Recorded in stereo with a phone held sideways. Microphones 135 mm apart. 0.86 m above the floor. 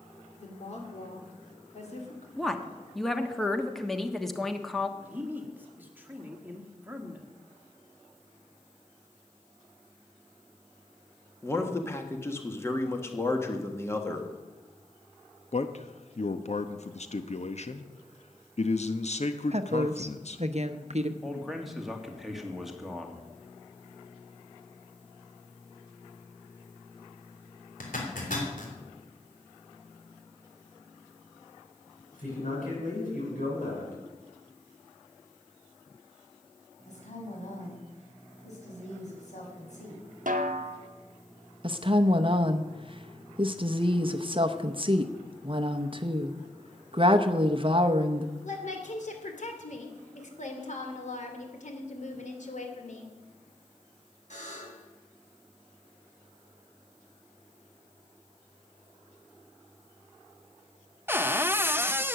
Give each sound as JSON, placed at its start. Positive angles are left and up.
{"t": 0.4, "sound": "a woman speaking", "side_deg": 55, "distance_m": 3.0}
{"t": 2.4, "sound": "a woman speaking", "side_deg": 0, "distance_m": 1.3}
{"t": 5.0, "sound": "a man speaking", "side_deg": -15, "distance_m": 1.9}
{"t": 11.4, "sound": "a man speaking", "side_deg": 20, "distance_m": 1.6}
{"t": 15.5, "sound": "a man speaking", "side_deg": 55, "distance_m": 0.8}
{"t": 19.5, "sound": "a woman speaking", "side_deg": -55, "distance_m": 0.8}
{"t": 21.2, "sound": "a man speaking", "side_deg": 0, "distance_m": 1.9}
{"t": 27.8, "sound": "a zipper", "side_deg": 75, "distance_m": 3.0}
{"t": 32.1, "sound": "a man speaking", "side_deg": 85, "distance_m": 7.5}
{"t": 36.9, "sound": "a woman speaking", "side_deg": 60, "distance_m": 5.0}
{"t": 40.3, "sound": "a snare drum", "side_deg": -80, "distance_m": 1.0}
{"t": 41.6, "sound": "a woman speaking", "side_deg": -40, "distance_m": 0.8}
{"t": 48.4, "sound": "a woman speaking", "side_deg": 65, "distance_m": 2.5}
{"t": 54.3, "sound": "a buzzer", "side_deg": 60, "distance_m": 5.5}
{"t": 61.1, "sound": "a cupboard door", "side_deg": -15, "distance_m": 0.6}